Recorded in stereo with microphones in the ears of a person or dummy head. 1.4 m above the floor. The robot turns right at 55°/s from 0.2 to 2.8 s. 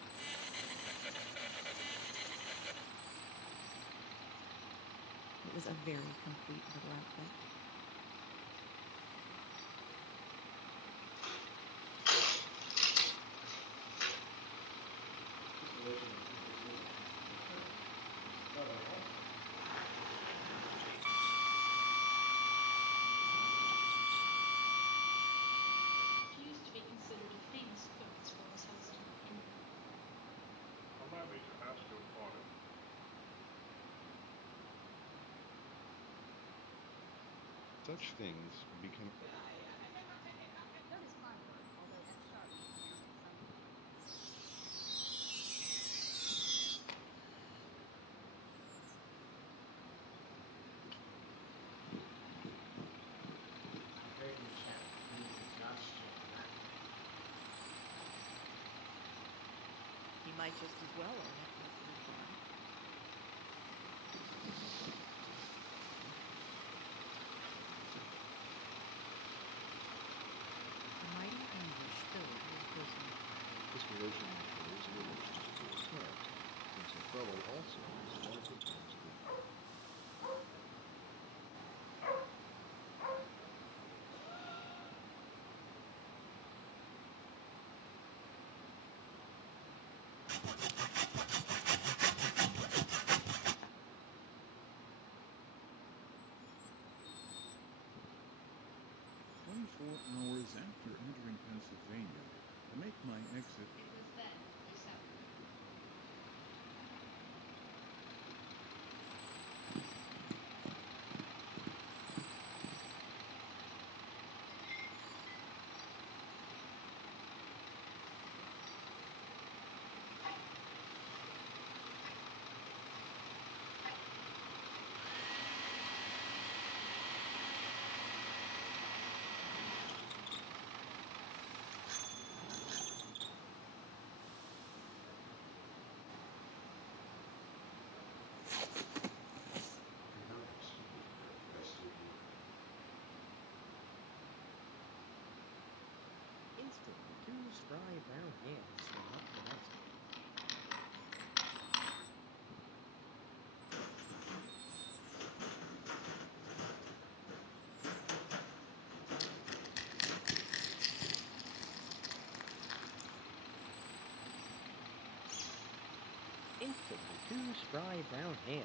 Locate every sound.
5.4 s a woman speaking: 40° left (ahead or behind), 0.5 m
11.2 s crushing: 80° left, 7.5 m
15.6 s a man speaking: 40° left (ahead or behind), 9.5 m
19.6 s boiling: 85° left, 8 m
21.1 s a drill: 10° right (ahead or behind), 2.5 m
26.3 s a woman speaking: 35° left (ahead or behind), 6 m
31.0 s a man speaking: 5° right (ahead or behind), 6 m
37.9 s a man speaking: 40° left (ahead or behind), 0.9 m
39.2 s laughter: 60° right (ahead or behind), 2.5 m
40.9 s a woman speaking: 50° right (ahead or behind), 1.1 m
44.0 s a chime: 5° right (ahead or behind), 0.9 m
46.9 s a crack: 45° left (ahead or behind), 1.8 m
51.9 s tapping: 65° left (ahead or behind), 7.5 m
54.0 s a man speaking: 80° left, 8 m
60.2 s a woman speaking: 35° right (ahead or behind), 0.8 m
64.1 s footsteps: 65° right (ahead or behind), 3 m; by 70.2 s 55° right (ahead or behind), 7 m
71.0 s a woman speaking: 50° left (ahead or behind), 0.6 m
73.7 s a man speaking: 30° right (ahead or behind), 1.6 m
79.2 s a dog barking: 55° left (ahead or behind), 4 m
84.1 s a gasp: 30° left (ahead or behind), 7.5 m
90.3 s sawing: 50° right (ahead or behind), 0.7 m
93.6 s tapping: 60° left (ahead or behind), 1.9 m
99.5 s a man speaking: 45° right (ahead or behind), 0.5 m
103.8 s a woman speaking: 40° left (ahead or behind), 8 m
109.7 s tapping: 55° right (ahead or behind), 1.3 m
114.5 s a clink: 80° left, 5.5 m
120.2 s ticking: 75° left (ahead or behind), 9 m
124.9 s a hair dryer: 5° right (ahead or behind), 4.5 m
131.7 s a bicycle bell: 80° right, 2.5 m
138.2 s tape being pulled: 15° right (ahead or behind), 1.1 m
140.0 s a man speaking: 70° left (ahead or behind), 9.5 m
146.6 s a man speaking: 50° right (ahead or behind), 1.2 m
148.8 s typing on a keyboard: 60° left (ahead or behind), 3.5 m
153.7 s a rattle: 70° left (ahead or behind), 1.3 m
159.2 s crushing: 65° left (ahead or behind), 2.5 m
165.3 s a bird: 45° left (ahead or behind), 1.8 m
166.6 s a man speaking: centre (ahead or behind), 0.7 m